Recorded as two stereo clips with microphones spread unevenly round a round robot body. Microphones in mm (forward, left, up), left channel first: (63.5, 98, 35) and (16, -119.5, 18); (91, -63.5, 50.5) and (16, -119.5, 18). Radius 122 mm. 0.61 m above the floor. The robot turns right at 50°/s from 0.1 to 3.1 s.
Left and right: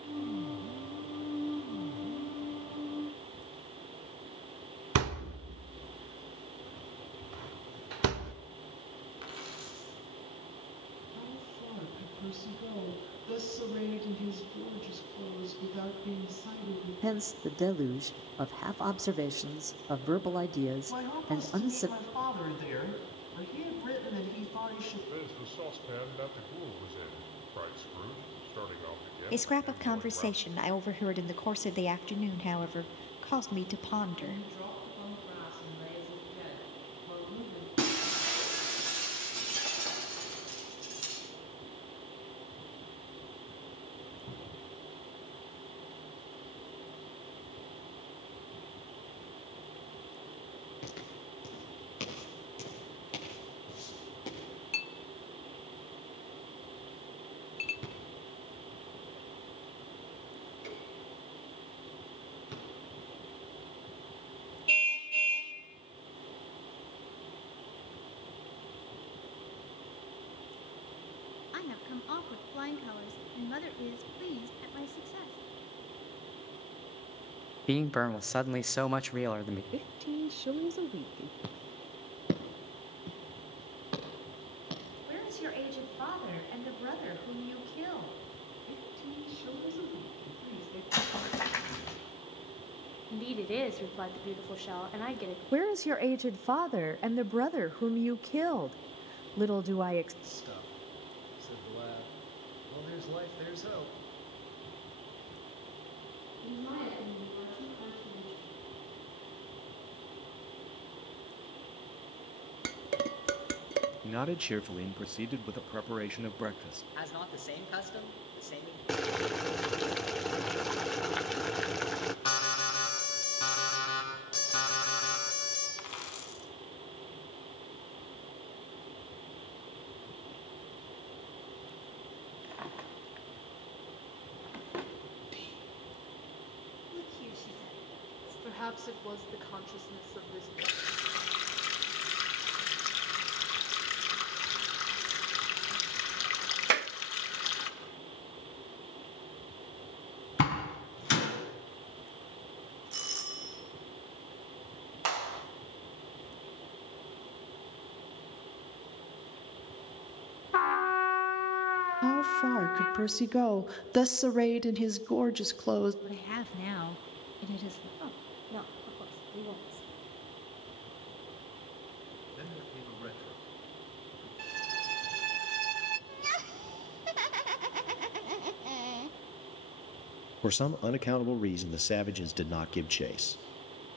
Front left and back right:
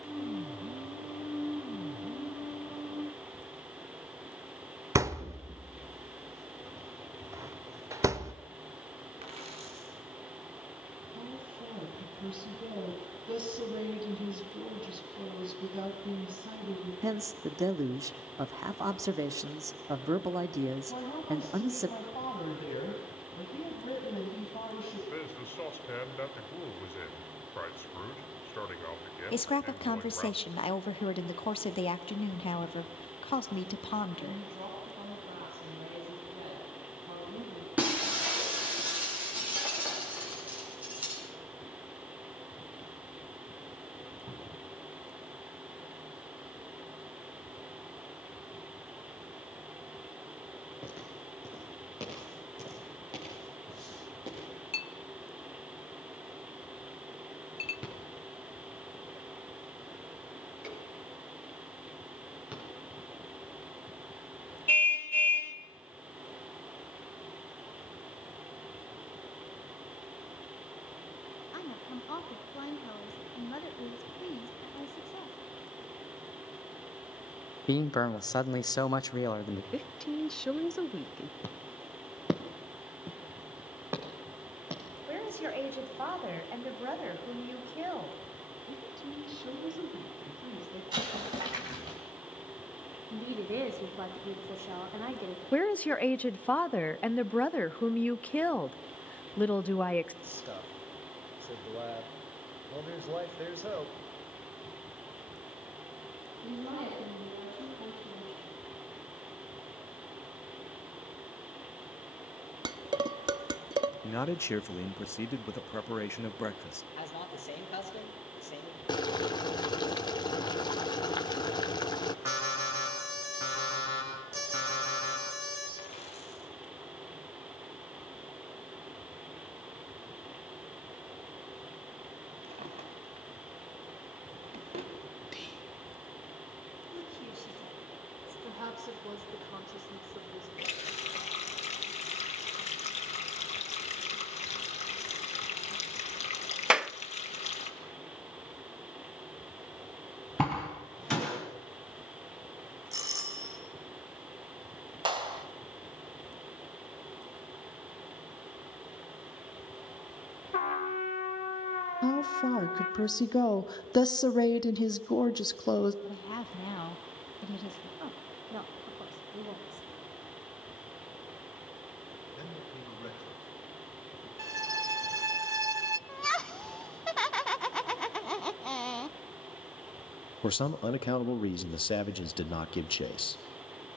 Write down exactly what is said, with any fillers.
Hence the deluge of half-observations, of verbal ideas, and unsub... my father there, but he had written that he thought he should... There's the saucepan that the gruel was in, cried Scrooge, starting off again. A scrap of conversation I overheard in the course of the afternoon, however, caused me to ponder. He dropped upon the grass and raised his head, while moving... Being burned was suddenly so much realer than me. Fifteen shillings a week. Where is your aged father and the brother whom you killed? Fifteen shillings a week, and please, they... Indeed it is, replied the beautiful Shell, and I get it. Where is your aged father and the brother whom you killed? Little do I ex... Stuff, said the lad. While there's life, there's hope. In my opinion, you are too poor to mention. He nodded cheerfully and proceeded with the preparation of breakfast. Has not the same custom, the same... Perhaps it was the consciousness of this. How far could Percy go, thus arrayed in his gorgeous clothes? We have now, but it is... Oh. No, of course, we won't. Then there came a retro. For some unaccountable reason, the savages did not give chase.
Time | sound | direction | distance
5.0 | a thud | 85° right | 1.2 m
9.2 | a dropped coin | 175° right | 3.5 m
11.2 | a woman speaking | 115° right | 6 m
17.0 | a man speaking | 175° right | 0.9 m
20.9 | a woman speaking | 100° left | 5 m
25.1 | a man speaking | 35° right | 2.5 m
29.3 | a woman speaking | 25° left | 1.2 m
34.2 | a woman speaking | 155° right | 7 m
37.8 | breaking glass | 70° right | 8.5 m
44.3 | a cupboard door | 125° right | 5.5 m
50.8 | footsteps | 130° left | 4.5 m
54.7 | a clink | 20° left | 0.6 m
57.8 | a rattle | 65° right | 6.5 m
64.7 | a car horn | 35° right | 2.5 m
71.5 | a woman speaking | 105° left | 1.0 m
77.7 | a man speaking | 15° right | 0.8 m
79.7 | a woman speaking | 75° right | 0.6 m
81.4 | footsteps | 15° right | 1.4 m
85.1 | a woman speaking | 80° right | 4 m
88.7 | a woman speaking | 100° right | 6 m
90.9 | an explosion | 155° left | 2.5 m
93.1 | a woman speaking | 170° left | 1.8 m
95.5 | a woman speaking | 70° right | 0.6 m
100.2 | a man speaking | 80° right | 2.5 m
106.4 | a woman speaking | 135° right | 6.5 m
112.7 | dishes clattering | 145° right | 0.6 m
114.0 | a man speaking | 40° right | 0.7 m
117.0 | a man speaking | 55° left | 2 m
118.9 | boiling | 15° right | 1.3 m
122.2 | an alarm | 150° left | 4.5 m
125.8 | a dropped coin | 80° left | 1.5 m
132.4 | a drawer | 175° left | 1.3 m
135.3 | whispering | 95° right | 1.3 m
136.9 | a woman speaking | 160° right | 4.5 m
138.4 | a woman speaking | 170° left | 2.5 m
140.6 | a running tap | 50° left | 1.8 m
146.7 | a clap | 80° right | 0.7 m
150.4 | a door slam | 125° left | 4.5 m
152.9 | a doorbell | 95° right | 4 m
155.1 | a clap | 115° right | 2.5 m
160.5 | a trumpet | 60° left | 1.2 m
162.0 | a woman speaking | 20° right | 1.3 m
166.0 | a woman speaking | 85° left | 0.9 m
168.0 | a woman speaking | 165° right | 1.7 m
172.3 | a man speaking | 35° right | 4.5 m
174.4 | a violin | 95° right | 0.6 m
176.1 | laughter | 55° right | 0.9 m
180.4 | a man speaking | 35° left | 0.8 m